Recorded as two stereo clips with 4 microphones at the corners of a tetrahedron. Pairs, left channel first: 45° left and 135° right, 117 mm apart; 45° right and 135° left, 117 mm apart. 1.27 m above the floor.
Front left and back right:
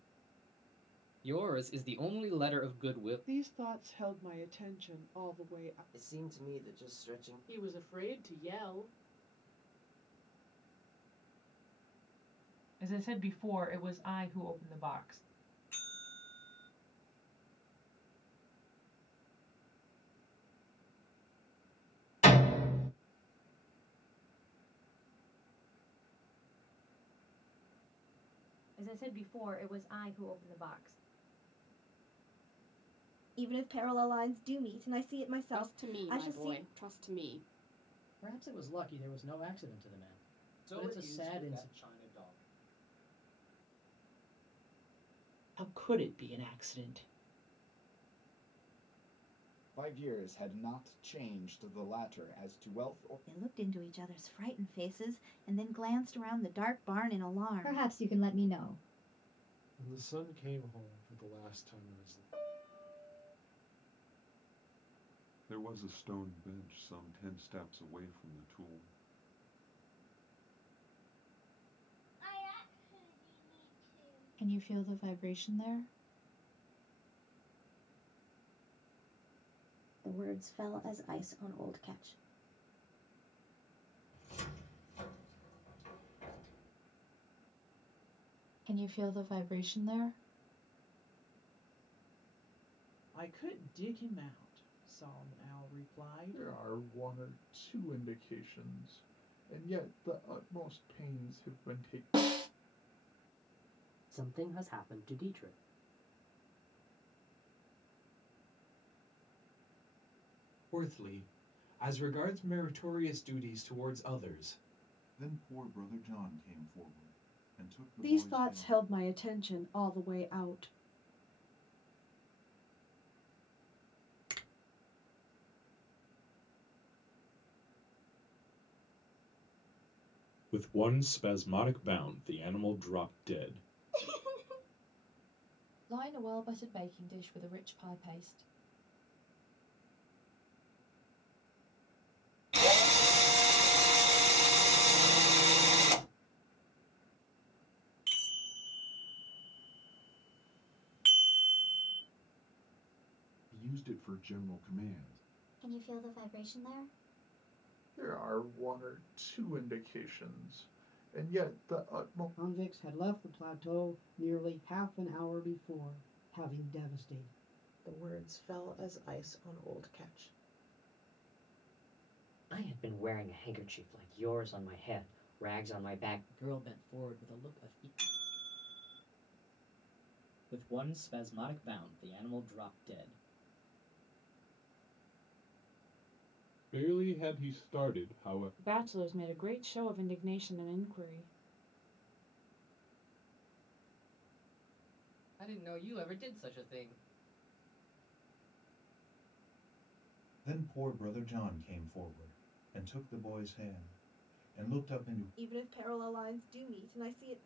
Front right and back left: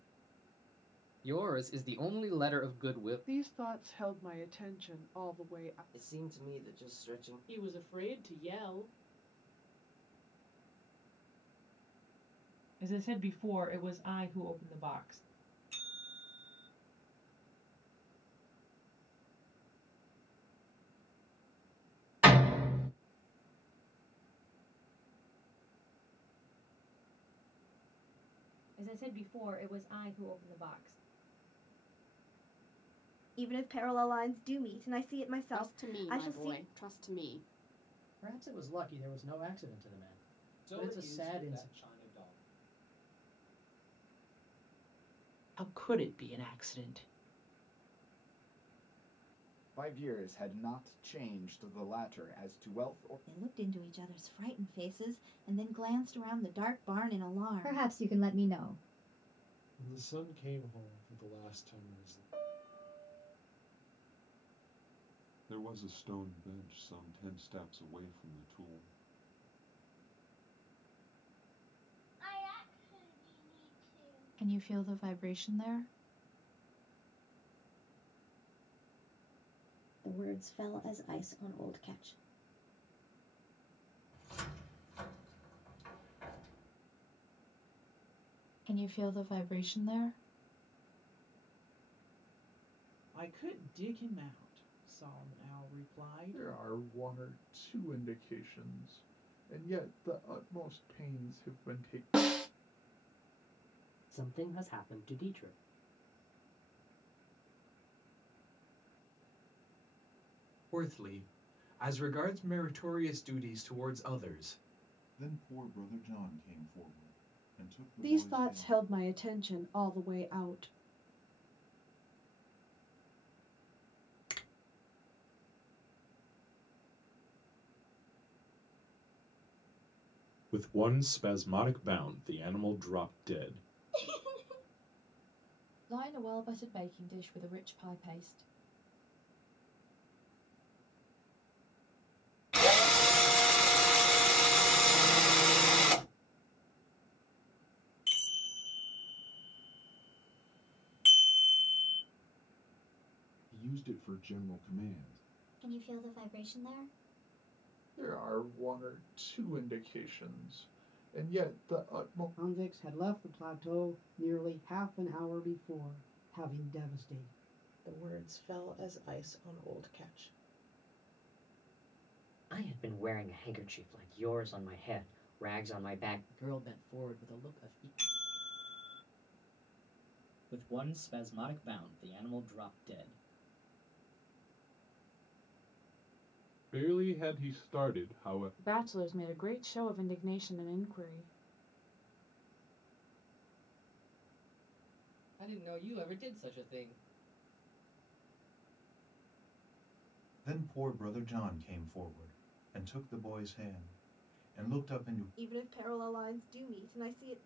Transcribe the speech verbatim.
Yours is the only letter of goodwill. These thoughts held my attention all the way up. It seemed to me that just stretching... He was afraid to yell. As I said before, it was I who opened the box. As I said before, it was I who opened the box. Even if parallel lines do meet, and I see it myself, Trust to me, I my shall boy. See... Trust to me. Perhaps it was lucky there was no accident to the man. So but it's a sad incident. China dog. How could it be an accident? Five years had not changed the latter as to wealth or... They looked into each other's frightened faces, and then glanced around the dark barn in alarm. Perhaps you can let me know. When the son came home for the last time in his life, there was a stone bench some ten steps away from the tomb. I actually need to. Can you feel the vibration there? The words fell as ice on Old Ketch. Can you feel the vibration there? I couldn't dig him out, Solomon Owl replied. There are one or two indications, and yet the utmost pains have been taken. Something has happened to Dietrich. Fourthly, as regards meritorious duties towards others. Then poor Brother John came forward and took the These thoughts hand. Held my attention all the way out. With one spasmodic bound, the animal dropped dead. Line a well-buttered baking dish with a rich pie paste. He used it for general command. Can you feel the vibration there? There are one or two indications, and yet the utmost... Convicts had left the plateau nearly half an hour before, having devastated. The words fell as ice on Old Ketch. I had been wearing a handkerchief like yours on my head, rags on my back. The girl bent forward with a look of... With one spasmodic bound, the animal dropped dead. Barely had he started, however. The bachelors made a great show of indignation and inquiry. I didn't know you ever did such a thing. Then poor Brother John came forward and took the boy's hand and looked up into... Even if parallel lines do meet, and I see it...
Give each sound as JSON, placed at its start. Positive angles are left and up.
{"t": 1.2, "sound": "a man speaking", "azimuth_deg": -165, "distance_m": 0.6}
{"t": 3.3, "sound": "a woman speaking", "azimuth_deg": -145, "distance_m": 0.6}
{"t": 5.9, "sound": "a man speaking", "azimuth_deg": 170, "distance_m": 0.8}
{"t": 7.5, "sound": "a woman speaking", "azimuth_deg": -20, "distance_m": 1.2}
{"t": 12.8, "sound": "a woman speaking", "azimuth_deg": 130, "distance_m": 1.4}
{"t": 15.7, "sound": "a bell", "azimuth_deg": 115, "distance_m": 1.1}
{"t": 22.2, "sound": "a door slam", "azimuth_deg": 60, "distance_m": 1.3}
{"t": 28.8, "sound": "a woman speaking", "azimuth_deg": 130, "distance_m": 0.7}
{"t": 33.4, "sound": "a woman speaking", "azimuth_deg": -120, "distance_m": 0.6}
{"t": 35.5, "sound": "a woman speaking", "azimuth_deg": -95, "distance_m": 0.6}
{"t": 38.2, "sound": "a man speaking", "azimuth_deg": 80, "distance_m": 0.9}
{"t": 40.7, "sound": "a man speaking", "azimuth_deg": -10, "distance_m": 1.3}
{"t": 45.6, "sound": "a woman speaking", "azimuth_deg": -125, "distance_m": 0.9}
{"t": 49.8, "sound": "a man speaking", "azimuth_deg": 25, "distance_m": 0.8}
{"t": 53.3, "sound": "a woman speaking", "azimuth_deg": 125, "distance_m": 0.6}
{"t": 57.6, "sound": "a woman speaking", "azimuth_deg": 75, "distance_m": 0.5}
{"t": 59.8, "sound": "a man speaking", "azimuth_deg": -35, "distance_m": 0.9}
{"t": 62.3, "sound": "a piano", "azimuth_deg": 85, "distance_m": 0.9}
{"t": 65.5, "sound": "a man speaking", "azimuth_deg": 150, "distance_m": 0.6}
{"t": 72.2, "sound": "a child speaking", "azimuth_deg": 50, "distance_m": 1.4}
{"t": 74.4, "sound": "a woman speaking", "azimuth_deg": 50, "distance_m": 0.6}
{"t": 80.0, "sound": "a woman speaking", "azimuth_deg": -70, "distance_m": 0.6}
{"t": 84.1, "sound": "a cupboard door", "azimuth_deg": 45, "distance_m": 1.5}
{"t": 88.7, "sound": "a woman speaking", "azimuth_deg": -85, "distance_m": 0.8}
{"t": 93.1, "sound": "a woman speaking", "azimuth_deg": 95, "distance_m": 0.7}
{"t": 96.3, "sound": "a man speaking", "azimuth_deg": 15, "distance_m": 0.6}
{"t": 102.1, "sound": "a snare drum", "azimuth_deg": -150, "distance_m": 0.7}
{"t": 104.1, "sound": "a woman speaking", "azimuth_deg": -55, "distance_m": 0.7}
{"t": 110.7, "sound": "a man speaking", "azimuth_deg": 45, "distance_m": 1.2}
{"t": 115.2, "sound": "a man speaking", "azimuth_deg": -30, "distance_m": 1.5}
{"t": 118.0, "sound": "a woman speaking", "azimuth_deg": 85, "distance_m": 0.8}
{"t": 124.3, "sound": "a finger snap", "azimuth_deg": -90, "distance_m": 0.6}
{"t": 130.5, "sound": "a man speaking", "azimuth_deg": 80, "distance_m": 0.8}
{"t": 133.9, "sound": "a giggle", "azimuth_deg": 160, "distance_m": 0.6}
{"t": 135.9, "sound": "a woman speaking", "azimuth_deg": 180, "distance_m": 1.0}
{"t": 142.5, "sound": "a drill", "azimuth_deg": -130, "distance_m": 1.3}
{"t": 148.1, "sound": "a chime", "azimuth_deg": -35, "distance_m": 1.6}
{"t": 153.5, "sound": "a man speaking", "azimuth_deg": -35, "distance_m": 1.3}
{"t": 155.6, "sound": "a woman speaking", "azimuth_deg": 95, "distance_m": 1.0}
{"t": 158.0, "sound": "a man speaking", "azimuth_deg": 160, "distance_m": 0.9}
{"t": 162.4, "sound": "a man speaking", "azimuth_deg": 70, "distance_m": 0.7}
{"t": 167.8, "sound": "a woman speaking", "azimuth_deg": 125, "distance_m": 1.1}
{"t": 172.5, "sound": "a man speaking", "azimuth_deg": 40, "distance_m": 1.2}
{"t": 176.3, "sound": "a man speaking", "azimuth_deg": 5, "distance_m": 0.7}
{"t": 178.0, "sound": "a bell", "azimuth_deg": 130, "distance_m": 1.3}
{"t": 180.5, "sound": "a man speaking", "azimuth_deg": 175, "distance_m": 0.9}
{"t": 186.7, "sound": "a man speaking", "azimuth_deg": 55, "distance_m": 0.6}
{"t": 188.6, "sound": "a woman speaking", "azimuth_deg": -100, "distance_m": 0.7}
{"t": 195.4, "sound": "a man speaking", "azimuth_deg": 125, "distance_m": 1.3}
{"t": 200.4, "sound": "a man speaking", "azimuth_deg": 45, "distance_m": 1.6}
{"t": 205.4, "sound": "a woman speaking", "azimuth_deg": -175, "distance_m": 0.8}